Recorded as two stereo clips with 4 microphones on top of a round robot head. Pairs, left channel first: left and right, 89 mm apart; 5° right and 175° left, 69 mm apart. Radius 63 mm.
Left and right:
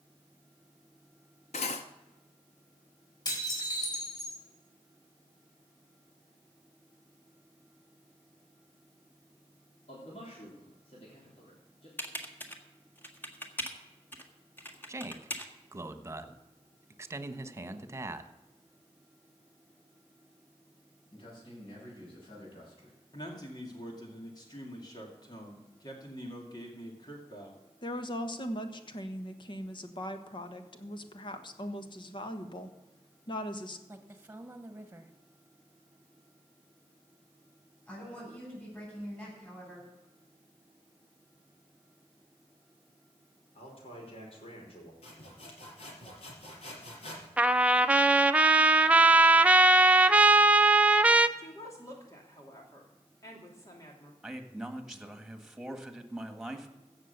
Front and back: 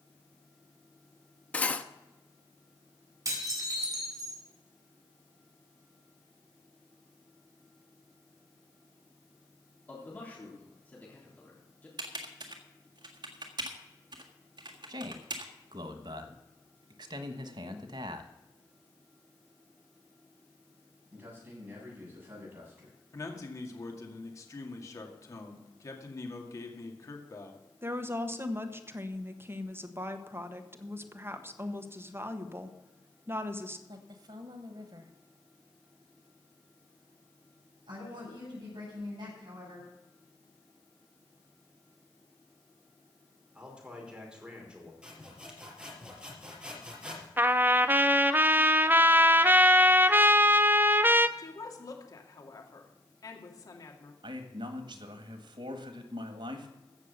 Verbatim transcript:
Of the mushroom, said the caterpillar. Jake, glowed Bud, extending his hand to Dad. Dusty never used a feather duster. Pronouncing these words in an extremely sharp tone, Captain Nemo gave me a curt bow. There was also much training that came as a byproduct and was perhaps almost as valuable, not as a... Like the foam on the river. I don't want you to be breaking your neck, however. I'll try Jack's ranch or... I acknowledge that I have forfeited my life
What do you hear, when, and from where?
1.5 s cutlery clinking: 60° left, 0.8 m
3.2 s dishes clattering: 135° left, 4.5 m
9.9 s a man speaking: 60° left, 3.5 m
12.0 s typing on a keyboard: 160° left, 1.7 m
14.9 s a man speaking: 150° right, 1.2 m
21.1 s a man speaking: 125° left, 7 m
23.1 s a man speaking: 35° left, 2 m
27.8 s a woman speaking: 120° left, 1.4 m
33.9 s a woman speaking: 165° right, 1.4 m
37.9 s a woman speaking: 160° left, 7.5 m
43.5 s a man speaking: 100° left, 5 m
45.0 s sawing: 100° left, 4.5 m
47.4 s a trumpet: 155° right, 0.7 m
51.4 s a woman speaking: 25° left, 2.5 m
54.2 s a man speaking: 175° right, 1.8 m